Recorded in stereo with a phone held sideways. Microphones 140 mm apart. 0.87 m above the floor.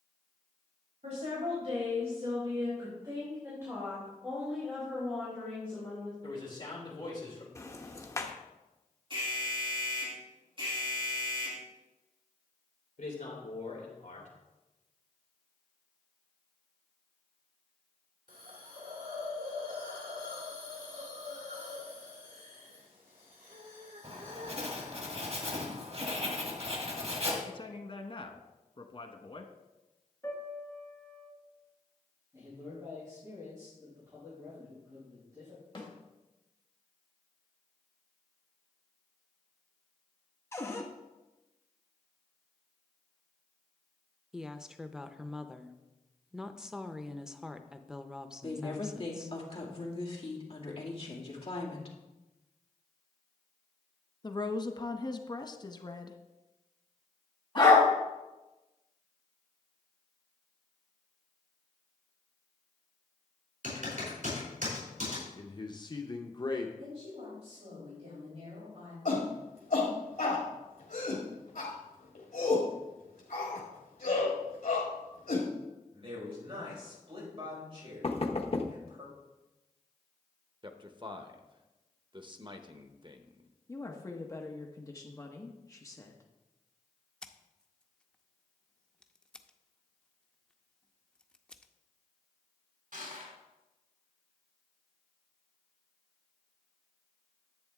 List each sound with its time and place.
1.0 s a woman speaking: 60° right (ahead or behind), 4 m; by 6.1 s 15° left (ahead or behind), 4 m
6.2 s a man speaking: 35° left (ahead or behind), 2.5 m
7.5 s ticking: 20° left (ahead or behind), 1.0 m
9.1 s an alarm: 35° right (ahead or behind), 2.5 m
13.0 s a man speaking: 65° left (ahead or behind), 3 m
18.3 s a hiss: 75° right (ahead or behind), 2 m
24.0 s writing: 50° right (ahead or behind), 1.7 m
27.4 s a man speaking: 40° left (ahead or behind), 1.0 m
30.2 s a piano: 20° left (ahead or behind), 2.5 m
32.3 s a man speaking: 30° right (ahead or behind), 5.5 m
35.8 s a snare drum: 35° left (ahead or behind), 2 m
40.5 s a cupboard door: 20° left (ahead or behind), 1.1 m
44.3 s a woman speaking: 5° right (ahead or behind), 0.6 m
48.4 s a woman speaking: 45° left (ahead or behind), 2 m
54.2 s a woman speaking: 30° left (ahead or behind), 0.8 m
57.5 s a dog barking: 35° left (ahead or behind), 5.5 m
63.6 s typing on a keyboard: 70° right (ahead or behind), 4.5 m
65.4 s a man speaking: 30° left (ahead or behind), 0.7 m
66.8 s a woman speaking: 50° right (ahead or behind), 5.5 m
69.0 s a shout: 75° left (ahead or behind), 1.8 m
75.9 s a man speaking: 40° right (ahead or behind), 4.5 m
78.0 s knocking: 45° left (ahead or behind), 0.9 m
80.6 s a man speaking: 35° right (ahead or behind), 0.8 m
83.7 s a woman speaking: 20° left (ahead or behind), 0.9 m
87.2 s scissors: 5° left (ahead or behind), 0.6 m
92.9 s crushing: 75° right (ahead or behind), 2.5 m